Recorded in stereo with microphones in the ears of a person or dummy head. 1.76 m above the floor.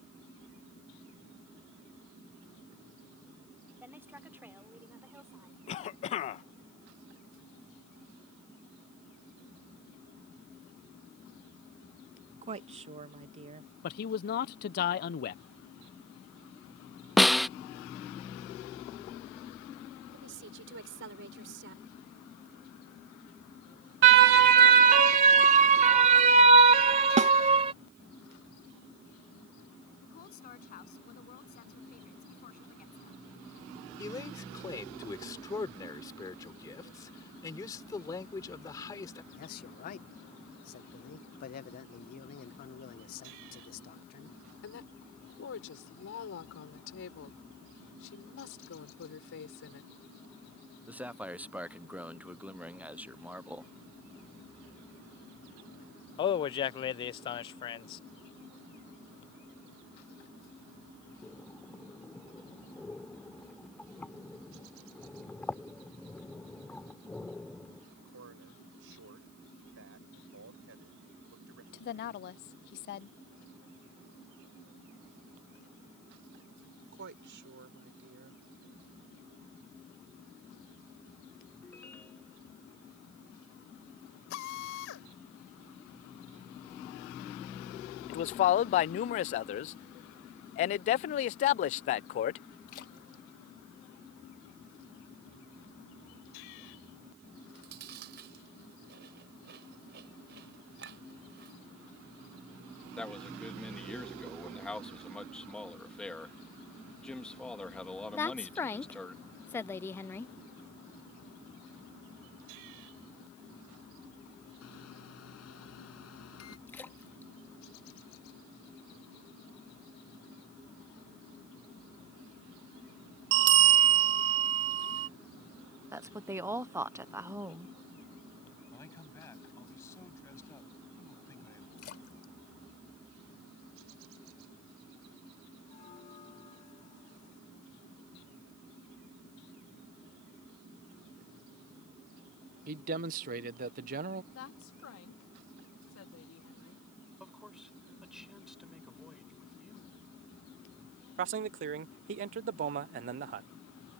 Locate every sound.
3.8 s a woman speaking: 10° right (ahead or behind)
5.7 s a cough: 40° left (ahead or behind)
12.4 s a woman speaking: 35° right (ahead or behind)
13.8 s a man speaking: 55° left (ahead or behind)
17.2 s a snare drum: centre (ahead or behind)
20.1 s a woman speaking: 65° right (ahead or behind)
24.0 s a siren: 60° right (ahead or behind); by 27.7 s 30° right (ahead or behind)
27.2 s a snare drum: 35° right (ahead or behind)
30.0 s a woman speaking: 50° left (ahead or behind)
34.0 s a man speaking: 20° left (ahead or behind)
39.3 s a man speaking: 55° left (ahead or behind)
44.6 s a woman speaking: 80° left
50.9 s a man speaking: 10° right (ahead or behind)
56.2 s a man speaking: 30° left (ahead or behind)
61.2 s breathing: 5° left (ahead or behind)
68.0 s a man speaking: 70° right (ahead or behind)
71.7 s a woman speaking: 50° left (ahead or behind)
76.9 s a woman speaking: 60° right (ahead or behind)
81.6 s a ringtone: 15° left (ahead or behind)
84.3 s a drill: 80° left
88.1 s a man speaking: 50° left (ahead or behind)
92.7 s a splash: 50° left (ahead or behind)
97.3 s chewing: 55° right (ahead or behind)
100.8 s a clink: 65° right (ahead or behind)
103.0 s a man speaking: 5° left (ahead or behind)
108.1 s a woman speaking: 15° left (ahead or behind)
114.6 s a microwave: 80° left
116.7 s a splash: 10° left (ahead or behind)
123.3 s a bell: 60° right (ahead or behind)
125.9 s a woman speaking: 15° right (ahead or behind)
128.7 s a man speaking: 20° left (ahead or behind)
131.8 s a splash: 55° left (ahead or behind)
135.7 s a bell: 40° left (ahead or behind)
142.7 s a man speaking: 50° right (ahead or behind)
144.3 s a woman speaking: 85° left
147.2 s a man speaking: centre (ahead or behind)
151.2 s a man speaking: 45° right (ahead or behind)